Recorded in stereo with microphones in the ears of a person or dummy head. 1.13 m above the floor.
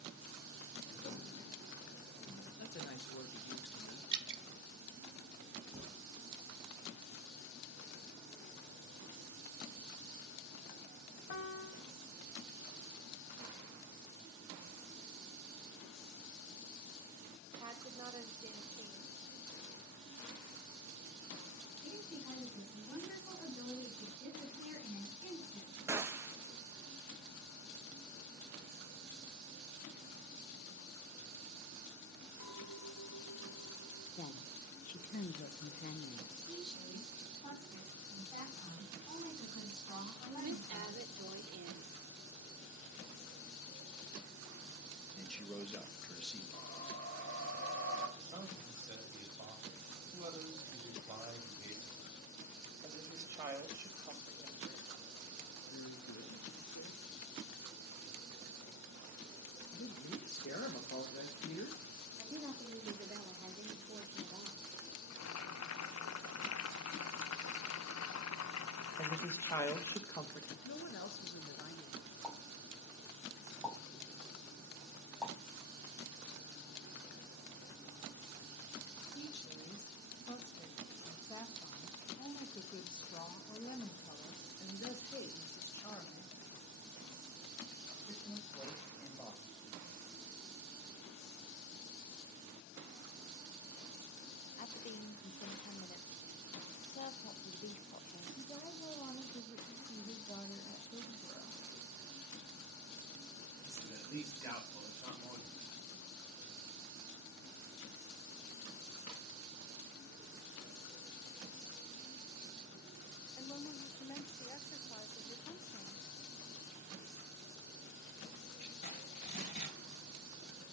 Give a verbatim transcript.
That's a nice word to use for me. Pat did not understand change. Casey has this wonderful ability to disappear in an instant. Then, she turned to her companion. Usually, Buster and Backhound only took a straw or Miss Abbott joined in. And she rose up for a seat. Something said he is awful. To others, he replied and gave and that his child should comfort him. Very good. You didn't scare him, apologize, Peter. I do not believe Isabella has any fortune at all. And that his child should comfort him. No one else is in the dining room. Usually, Buster and Saffron all make a good straw or lemon color, and thus Hayes is charming. Christmas waits in Boston. Aberdeen within ten minutes. Serve hot with beef poaching. His eyes were on a visit to see his daughter at Hillsborough. This is at least doubtful, if not more than that. And when will you commence the exercise of your functions?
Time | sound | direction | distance
0.8 | a drawer | 30° left (ahead or behind) | 6 m
2.6 | a woman speaking | 50° left (ahead or behind) | 1.8 m
4.1 | dripping | 25° right (ahead or behind) | 1.4 m
5.7 | a thud | 10° right (ahead or behind) | 2.5 m
11.3 | a piano | 80° left | 1.4 m
17.6 | a woman speaking | 20° right (ahead or behind) | 1.5 m
21.8 | a woman speaking | 5° left (ahead or behind) | 6 m
25.9 | a gunshot | 10° right (ahead or behind) | 0.5 m
32.4 | a clink | 75° left (ahead or behind) | 2.5 m
34.2 | a woman speaking | 40° left (ahead or behind) | 0.8 m
36.5 | a woman speaking | 25° left (ahead or behind) | 9 m
40.4 | a woman speaking | 55° right (ahead or behind) | 0.9 m
45.1 | a man speaking | 5° left (ahead or behind) | 0.8 m
46.5 | a whoosh | 45° left (ahead or behind) | 3.5 m
48.2 | a man speaking | 20° right (ahead or behind) | 2.5 m
52.8 | a woman speaking | 20° right (ahead or behind) | 2.5 m
55.6 | a woman speaking | 80° left | 1.8 m
59.7 | a man speaking | 40° left (ahead or behind) | 1.9 m
62.2 | a woman speaking | 15° right (ahead or behind) | 1.8 m
65.1 | boiling | 75° left (ahead or behind) | 0.6 m
69.0 | a woman speaking | 15° left (ahead or behind) | 1.4 m
70.6 | a woman speaking | 55° left (ahead or behind) | 1.3 m
72.2 | a pop | centre (ahead or behind) | 7.5 m
79.2 | a woman speaking | 20° left (ahead or behind) | 1.5 m
84.6 | a woman speaking | 15° left (ahead or behind) | 1.5 m
88.0 | a man speaking | centre (ahead or behind) | 6.5 m
94.6 | a woman speaking | 40° left (ahead or behind) | 0.7 m
98.4 | a woman speaking | 20° left (ahead or behind) | 1.2 m
103.7 | a man speaking | 15° left (ahead or behind) | 6.5 m
109.1 | a pop | 45° left (ahead or behind) | 5 m
113.4 | a woman speaking | 20° left (ahead or behind) | 0.5 m
118.6 | crumpling | 40° left (ahead or behind) | 4.5 m